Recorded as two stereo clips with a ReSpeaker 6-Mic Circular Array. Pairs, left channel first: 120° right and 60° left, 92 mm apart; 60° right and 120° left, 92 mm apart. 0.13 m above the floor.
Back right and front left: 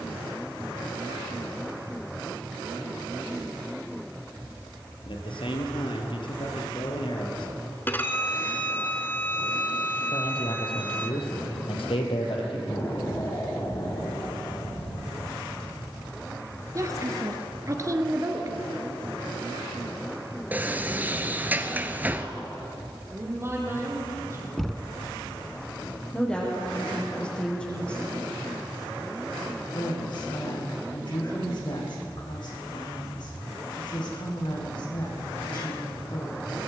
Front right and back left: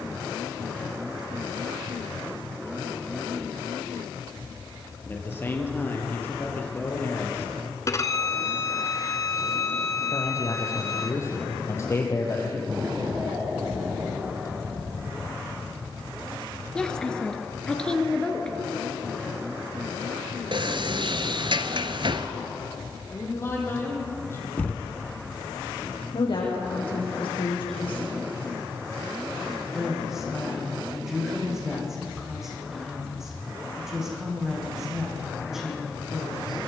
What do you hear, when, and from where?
5.0 s a man speaking: 125° right, 3.5 m
7.9 s a violin: 70° right, 1.3 m
10.1 s a man speaking: 120° right, 3.5 m
12.7 s an explosion: 170° right, 6 m
16.8 s a woman speaking: 20° left, 2 m
20.5 s a sliding door: 130° left, 1.2 m
23.1 s a woman speaking: straight ahead, 6 m
24.6 s knocking: 40° right, 0.8 m
26.1 s a woman speaking: 40° right, 7 m
29.7 s a woman speaking: 155° right, 7 m